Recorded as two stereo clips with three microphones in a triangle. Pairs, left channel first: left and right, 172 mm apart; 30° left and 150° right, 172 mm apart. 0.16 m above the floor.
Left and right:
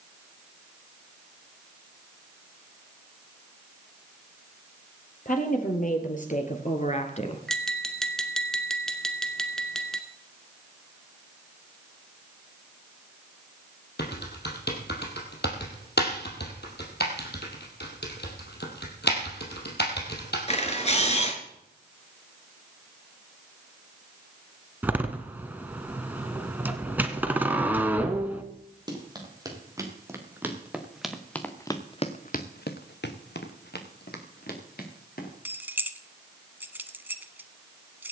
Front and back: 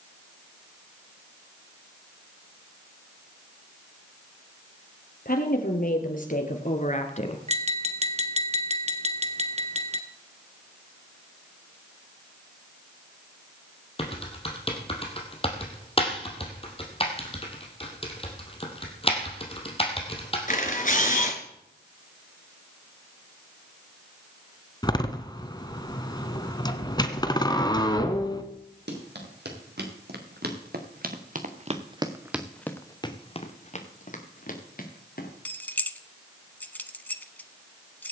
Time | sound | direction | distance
5.2 | a woman speaking | 55° left | 3.5 m
7.5 | tapping | 175° left | 1.0 m
14.0 | typing on a keyboard | 85° left | 3 m
20.5 | a camera shutter | 50° left | 2.5 m
24.8 | a door slam | 15° right | 1.3 m
28.9 | running footsteps | 155° right | 4.5 m
35.5 | keys jangling | 35° right | 0.7 m